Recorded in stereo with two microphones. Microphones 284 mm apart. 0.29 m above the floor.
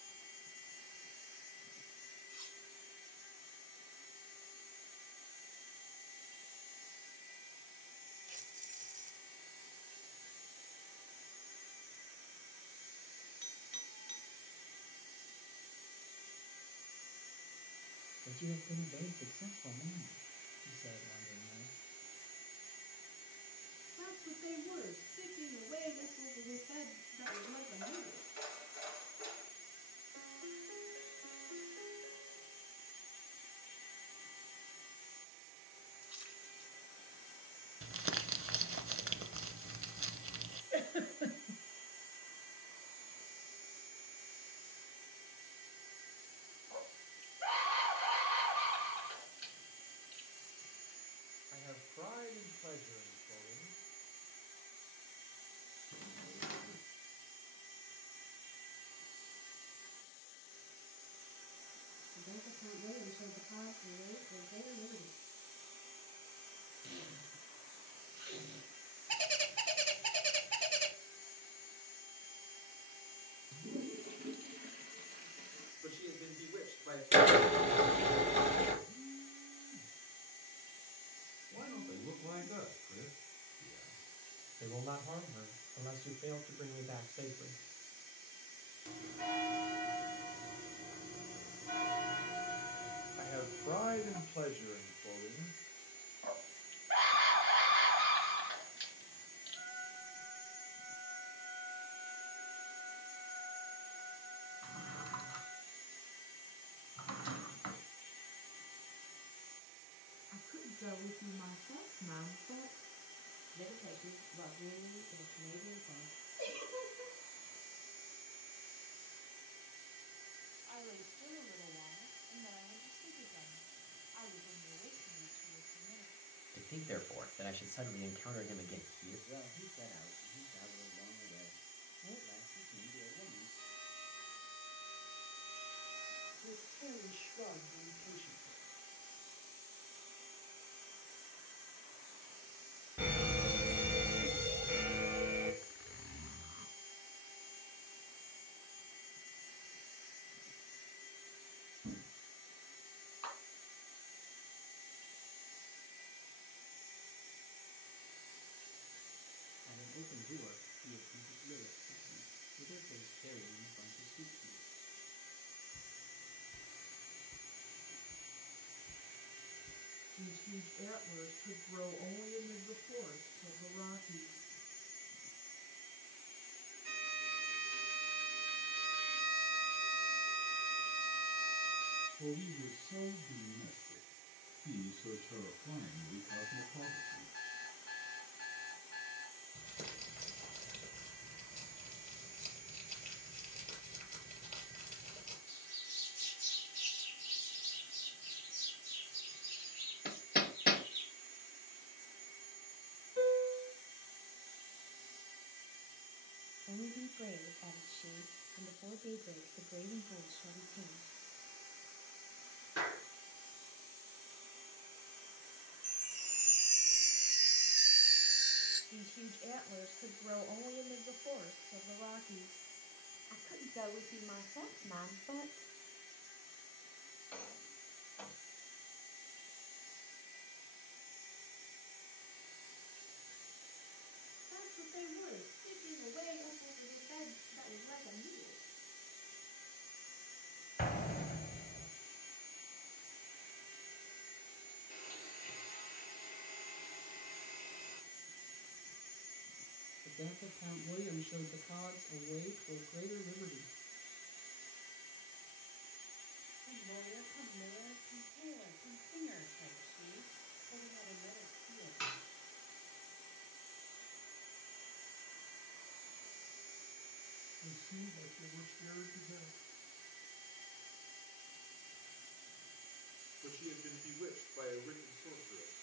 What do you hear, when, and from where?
2.3 s cutlery clinking: 75° right (ahead or behind), 4 m
8.3 s keys jangling: 30° right (ahead or behind), 0.6 m
13.4 s a clink: 45° right (ahead or behind), 1.4 m
18.2 s a man speaking: 5° left (ahead or behind), 1.0 m
24.0 s a woman speaking: 70° right (ahead or behind), 3.5 m
27.3 s a dropped coin: 80° right, 2.0 m
30.1 s a piano: 70° right (ahead or behind), 0.6 m
36.0 s a splash: 5° right (ahead or behind), 1.7 m
37.8 s crumpling: 55° right (ahead or behind), 0.5 m
40.7 s a giggle: 30° right (ahead or behind), 0.9 m
46.7 s a scream: 65° right (ahead or behind), 4 m
51.5 s a man speaking: 15° right (ahead or behind), 1.1 m
55.9 s a crack: 50° right (ahead or behind), 1.6 m
62.1 s a woman speaking: 45° right (ahead or behind), 1.9 m
66.8 s a squeak: 40° right (ahead or behind), 2.5 m
69.1 s a bird: 60° right (ahead or behind), 0.8 m
73.5 s a toilet flushing: 35° right (ahead or behind), 1.2 m
75.8 s a man speaking: 55° right (ahead or behind), 3 m
77.1 s a drill: 25° right (ahead or behind), 2.5 m
78.8 s a phone buzzing: 50° right (ahead or behind), 3 m
81.5 s a man speaking: 25° right (ahead or behind), 2.5 m
84.6 s a man speaking: 25° right (ahead or behind), 1.3 m
88.8 s a bell: 30° right (ahead or behind), 3 m
93.2 s a man speaking: 30° left (ahead or behind), 1.0 m
96.2 s a scream: 50° right (ahead or behind), 2 m
99.5 s a trumpet: 40° right (ahead or behind), 0.9 m
104.6 s a drawer: 80° right, 0.6 m
110.3 s a woman speaking: 10° right (ahead or behind), 3 m
113.5 s a woman speaking: 25° right (ahead or behind), 2.5 m
116.4 s a giggle: 65° right (ahead or behind), 4 m
120.7 s a woman speaking: 25° right (ahead or behind), 1.6 m
126.5 s a man speaking: 10° left (ahead or behind), 1.1 m
129.3 s a man speaking: 20° left (ahead or behind), 1.0 m
133.6 s a violin: 50° right (ahead or behind), 2.5 m
136.4 s a woman speaking: 30° left (ahead or behind), 1.7 m
143.0 s a fire alarm: 10° right (ahead or behind), 2 m
145.6 s a zipper: 55° left (ahead or behind), 1.0 m
151.8 s a thud: 80° right, 3.5 m
153.2 s a clap: 65° right (ahead or behind), 2.0 m
159.7 s a man speaking: 60° right (ahead or behind), 2 m
165.7 s dripping: 35° left (ahead or behind), 0.7 m
170.2 s a woman speaking: 60° right (ahead or behind), 3 m
176.8 s a violin: 75° right (ahead or behind), 0.8 m
182.2 s a man speaking: 15° right (ahead or behind), 2.5 m
186.3 s an alarm clock: 60° right (ahead or behind), 1.6 m
189.6 s crumpling: 25° right (ahead or behind), 3 m
195.5 s a bird: 70° right (ahead or behind), 1.9 m
200.1 s hammering: 35° left (ahead or behind), 0.8 m
203.2 s a piano: 50° right (ahead or behind), 3.5 m
206.7 s a woman speaking: 20° right (ahead or behind), 1.4 m
212.8 s a clap: 65° right (ahead or behind), 3.5 m
215.8 s a chime: 65° right (ahead or behind), 0.6 m
218.9 s a woman speaking: 25° right (ahead or behind), 1.1 m
223.3 s a woman speaking: 10° left (ahead or behind), 1.0 m
227.3 s a rattle: 5° left (ahead or behind), 0.6 m
234.5 s a woman speaking: 70° right (ahead or behind), 4 m
240.8 s an explosion: 30° left (ahead or behind), 0.9 m
244.9 s a blender: 30° left (ahead or behind), 0.9 m
250.1 s a woman speaking: 25° left (ahead or behind), 1.0 m
256.6 s a woman speaking: 30° left (ahead or behind), 1.6 m
262.0 s dishes clattering: centre (ahead or behind), 2 m
267.6 s a man speaking: 20° right (ahead or behind), 1.9 m
273.4 s a man speaking: 70° right (ahead or behind), 4 m